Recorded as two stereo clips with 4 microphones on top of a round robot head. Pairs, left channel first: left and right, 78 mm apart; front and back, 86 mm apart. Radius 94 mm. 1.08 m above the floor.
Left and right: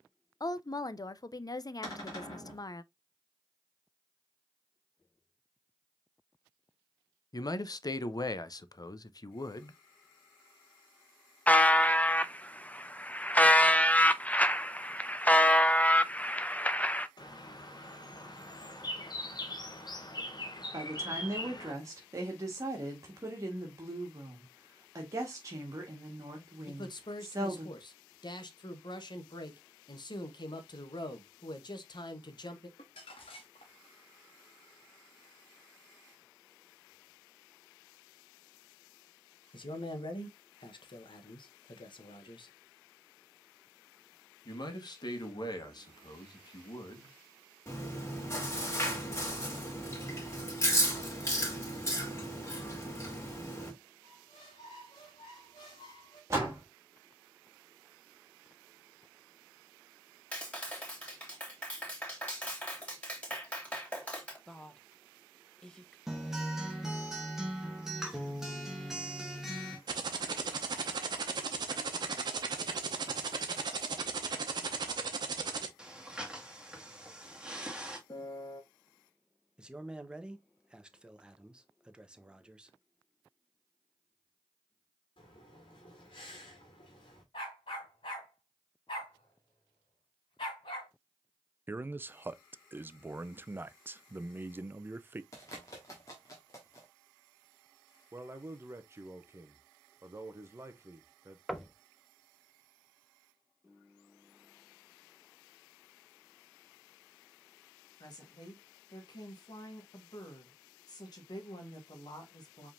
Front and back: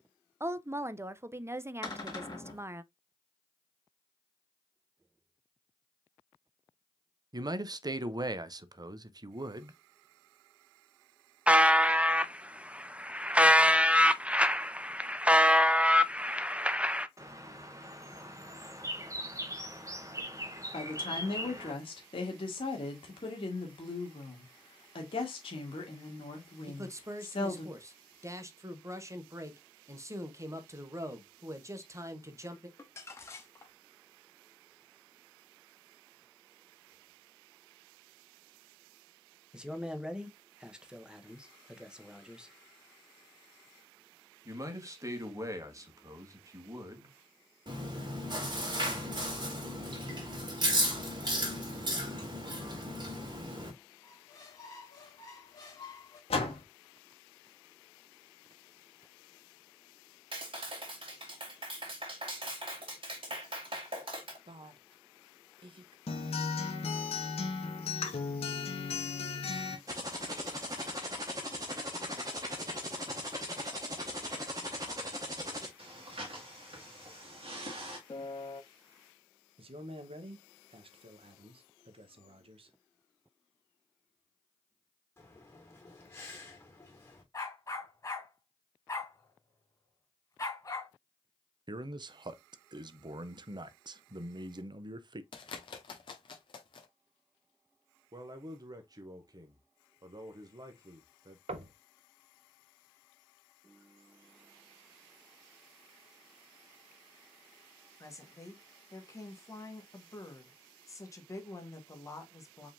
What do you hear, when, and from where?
0.4 s a woman speaking: 120° left, 0.5 m
1.8 s a cupboard door: 40° left, 2.5 m
7.3 s a man speaking: 135° left, 0.6 m
11.5 s a buzzer: 125° left, 0.6 m
17.2 s a bird: 125° left, 1.1 m
20.7 s a woman speaking: 30° right, 1.5 m
26.7 s a man speaking: 120° left, 1.0 m
32.8 s crumpling: 60° left, 0.8 m
39.5 s a man speaking: 100° left, 1.0 m
44.5 s a man speaking: 125° left, 1.4 m
47.7 s chewing: 145° left, 2 m
54.0 s a squeak: 45° left, 2.5 m
56.3 s a door slam: 25° right, 1.3 m
60.3 s a clap: 165° left, 2.5 m
64.5 s a woman speaking: 170° left, 1.0 m
66.1 s a guitar: 5° right, 0.9 m
69.9 s typing on a keyboard: 120° right, 0.7 m
75.8 s breathing: 170° right, 1.8 m
78.1 s a piano: 40° left, 0.7 m
79.6 s a man speaking: 170° right, 0.9 m
85.2 s breathing: 60° left, 2 m
87.3 s a dog barking: 55° left, 3 m
91.7 s a man speaking: 155° right, 0.5 m
95.3 s a bird: 30° left, 1.0 m
98.1 s a man speaking: 145° right, 0.7 m
101.5 s knocking: straight behind, 0.6 m
108.0 s a woman speaking: 50° left, 1.5 m